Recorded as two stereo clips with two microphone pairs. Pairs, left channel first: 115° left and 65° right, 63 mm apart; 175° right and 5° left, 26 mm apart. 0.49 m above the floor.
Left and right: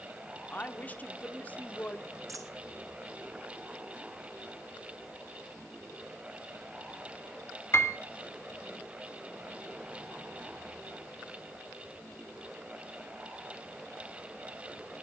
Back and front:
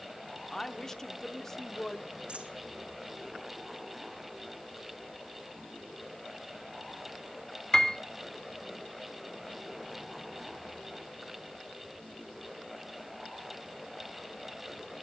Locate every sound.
0.5 s a woman speaking: 135° left, 0.8 m
2.3 s a dropped coin: 40° right, 1.5 m
7.7 s a piano: 135° left, 1.1 m